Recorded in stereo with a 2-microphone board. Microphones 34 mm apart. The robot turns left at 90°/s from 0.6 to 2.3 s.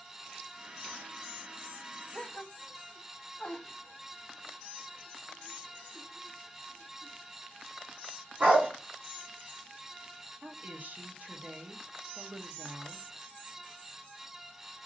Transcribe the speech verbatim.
How is she today, Soluzo?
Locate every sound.
2.1 s a gasp: 20° left (ahead or behind), 0.6 m; by 7.1 s 35° left (ahead or behind), 0.6 m
8.4 s a dog barking: 60° right (ahead or behind), 2 m
10.4 s a woman speaking: 55° right (ahead or behind), 0.8 m